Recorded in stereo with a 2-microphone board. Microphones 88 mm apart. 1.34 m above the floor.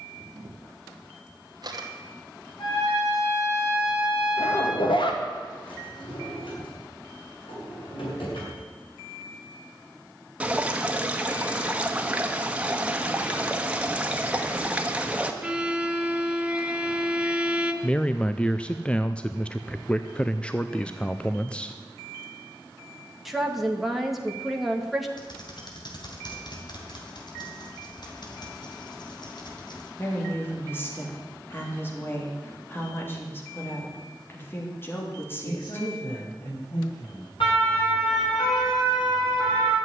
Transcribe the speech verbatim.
"Mary, my dear, sit down," said Mister Pickwick, cutting short these compliments. "Shrubs and vines were putting on fresh..." Mary knew from his step and his way how much he was put out, and feared Job would see it too.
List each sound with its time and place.
0.2 s a camera shutter: 50° right (ahead or behind), 2.0 m
2.6 s a trumpet: 75° left (ahead or behind), 7 m
4.4 s a zipper: 65° left (ahead or behind), 1.8 m
5.7 s a drawer: 80° left, 7.5 m
10.4 s dripping: 15° right (ahead or behind), 1.1 m
15.4 s a violin: 10° right (ahead or behind), 1.0 m
17.8 s a man speaking: 10° left (ahead or behind), 0.5 m
23.2 s a woman speaking: centre (ahead or behind), 1.8 m
25.2 s typing on a keyboard: 55° left (ahead or behind), 2.5 m
30.0 s a woman speaking: 25° left (ahead or behind), 3.5 m
35.4 s a woman speaking: 65° left (ahead or behind), 6.5 m
37.4 s a siren: 85° left, 8 m